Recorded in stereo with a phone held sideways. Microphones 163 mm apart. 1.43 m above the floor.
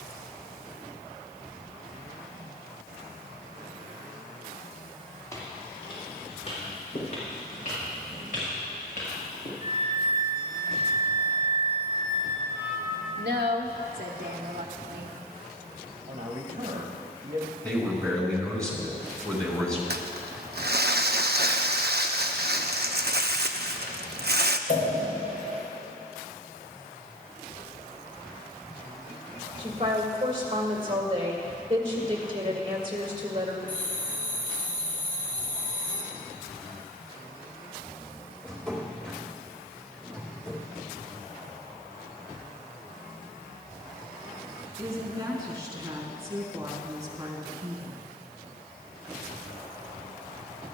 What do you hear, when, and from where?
5.3 s footsteps: 20° left (ahead or behind), 3 m; by 9.5 s 60° left (ahead or behind), 8 m
9.6 s a flute: 70° left (ahead or behind), 2.5 m
13.2 s a woman speaking: 70° right (ahead or behind), 0.9 m
16.1 s a man speaking: 45° right (ahead or behind), 1.4 m
17.6 s a man speaking: 5° left (ahead or behind), 3.5 m
19.9 s crumpling: 75° right (ahead or behind), 0.6 m
24.7 s a pop: 90° left, 2.5 m
29.6 s a woman speaking: 25° right (ahead or behind), 1.9 m
33.7 s a bell: 10° left (ahead or behind), 1.6 m
38.4 s a drawer: 5° left (ahead or behind), 3 m
44.8 s a woman speaking: 20° right (ahead or behind), 4 m